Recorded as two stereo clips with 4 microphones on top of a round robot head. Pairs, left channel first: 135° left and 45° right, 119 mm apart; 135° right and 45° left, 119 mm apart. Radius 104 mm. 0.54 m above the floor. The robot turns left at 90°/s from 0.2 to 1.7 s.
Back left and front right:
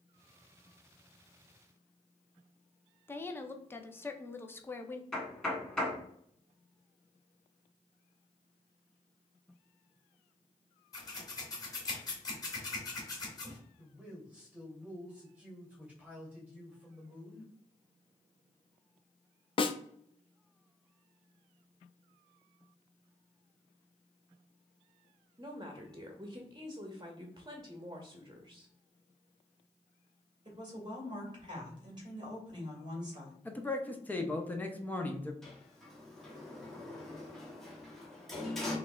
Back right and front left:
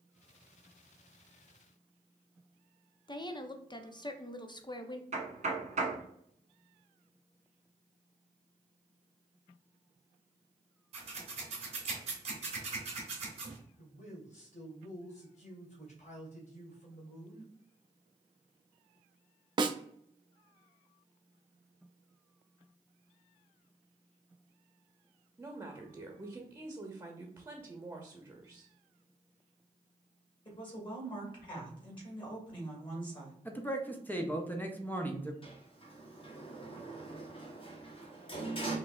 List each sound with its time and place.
3.1 s a woman speaking: 160° right, 0.8 m
5.1 s knocking: 55° left, 1.5 m
10.9 s scissors: 80° left, 1.9 m
13.8 s a man speaking: 120° right, 2.5 m
19.6 s a snare drum: 95° left, 0.5 m
25.4 s a woman speaking: 15° right, 1.0 m
30.4 s a woman speaking: 90° right, 2.5 m
33.5 s a man speaking: straight behind, 0.9 m
35.4 s a sliding door: 135° right, 1.6 m